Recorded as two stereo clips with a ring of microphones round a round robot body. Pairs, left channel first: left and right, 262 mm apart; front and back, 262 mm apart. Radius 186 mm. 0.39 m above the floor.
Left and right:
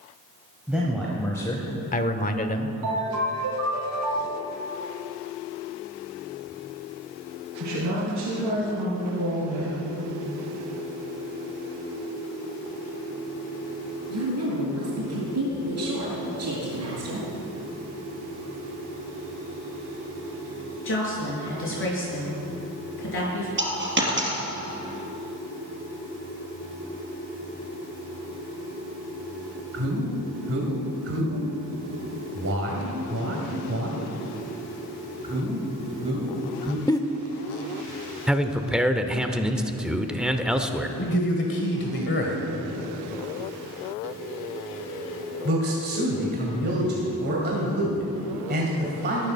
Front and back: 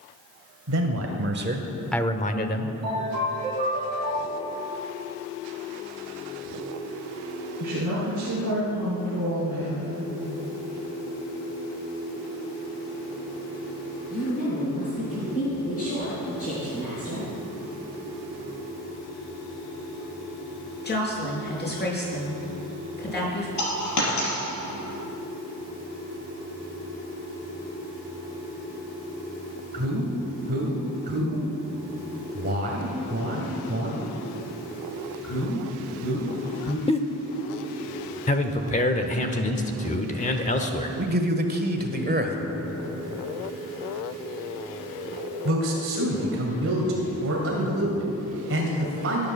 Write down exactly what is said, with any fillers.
Then what, Mercer? I reminded him. You should not proceed our uncomfortable man. You men must be completely sure of changing master. Jocelyn had disgraced them. Could that be? Who? Who? Who? Why? Why? Why? Who? Who? Who? Having prepared at Hampton Institute and elsewhere. We give you the key to the earth. Books soon become mildew or unglued, and the final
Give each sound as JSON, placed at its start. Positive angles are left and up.
{"t": 0.7, "sound": "a man speaking", "azimuth_deg": -175, "distance_m": 1.8}
{"t": 2.8, "sound": "a ringtone", "azimuth_deg": -105, "distance_m": 4.5}
{"t": 7.6, "sound": "a woman speaking", "azimuth_deg": -130, "distance_m": 5.5}
{"t": 14.1, "sound": "a woman speaking", "azimuth_deg": -80, "distance_m": 4.5}
{"t": 20.9, "sound": "a woman speaking", "azimuth_deg": 50, "distance_m": 6.5}
{"t": 23.6, "sound": "a dropped coin", "azimuth_deg": -45, "distance_m": 3.5}
{"t": 29.7, "sound": "a man speaking", "azimuth_deg": -125, "distance_m": 2.5}
{"t": 35.2, "sound": "a man speaking", "azimuth_deg": -25, "distance_m": 2.5}
{"t": 36.9, "sound": "a giggle", "azimuth_deg": 30, "distance_m": 0.9}
{"t": 38.3, "sound": "a man speaking", "azimuth_deg": -5, "distance_m": 0.8}
{"t": 41.0, "sound": "a man speaking", "azimuth_deg": 135, "distance_m": 1.7}
{"t": 45.5, "sound": "a man speaking", "azimuth_deg": -145, "distance_m": 2.5}